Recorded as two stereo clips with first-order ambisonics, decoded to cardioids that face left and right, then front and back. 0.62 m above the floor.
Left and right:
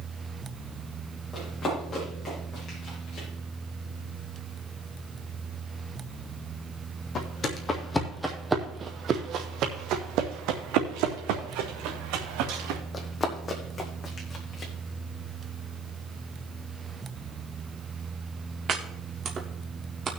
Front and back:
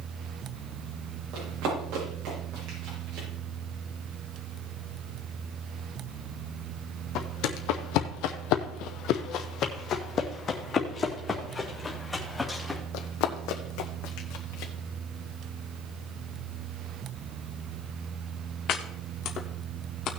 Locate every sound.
1.3 s running footsteps: 160° left, 6.5 m; by 3.3 s 145° left, 7.5 m
7.2 s footsteps: 35° left, 1.7 m; by 12.8 s 80° right, 3.5 m
12.9 s running footsteps: 20° left, 1.4 m; by 14.7 s 25° left, 2.5 m
18.7 s chopping: 35° right, 1.3 m